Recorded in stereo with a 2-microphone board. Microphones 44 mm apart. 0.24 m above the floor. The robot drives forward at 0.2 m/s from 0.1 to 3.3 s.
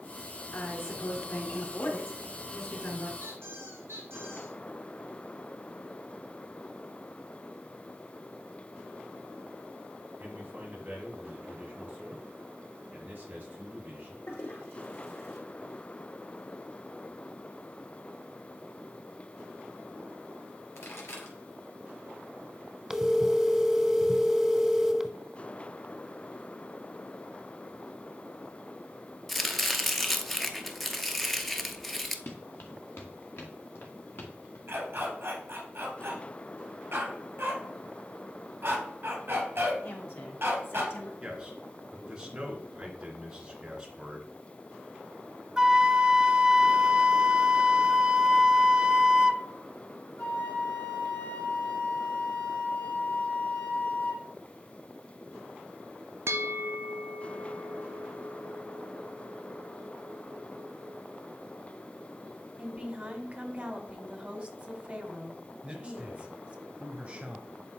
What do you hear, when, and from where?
0.5 s a woman speaking: 65° left (ahead or behind), 2.5 m; by 3.1 s 70° left (ahead or behind), 2.5 m
3.2 s a squeak: 65° right (ahead or behind), 2.0 m
10.2 s a man speaking: 40° right (ahead or behind), 4 m
14.3 s a toilet flushing: 70° left (ahead or behind), 4.5 m
20.8 s a pop: 75° left (ahead or behind), 3 m
22.9 s a phone ringing: 10° right (ahead or behind), 0.6 m
29.3 s chopping: 5° left (ahead or behind), 0.7 m
32.3 s running footsteps: 50° left (ahead or behind), 1.4 m; by 34.6 s 55° left (ahead or behind), 3 m
34.7 s a dog barking: 50° right (ahead or behind), 2.5 m
39.8 s a woman speaking: 55° left (ahead or behind), 2 m
41.2 s a man speaking: 15° right (ahead or behind), 2.5 m
45.6 s a flute: 10° right (ahead or behind), 0.8 m
50.2 s a flute: 45° left (ahead or behind), 2.5 m
56.3 s a bell: 85° right, 0.8 m
62.6 s a woman speaking: 20° right (ahead or behind), 1.5 m
65.6 s a man speaking: 25° right (ahead or behind), 1.2 m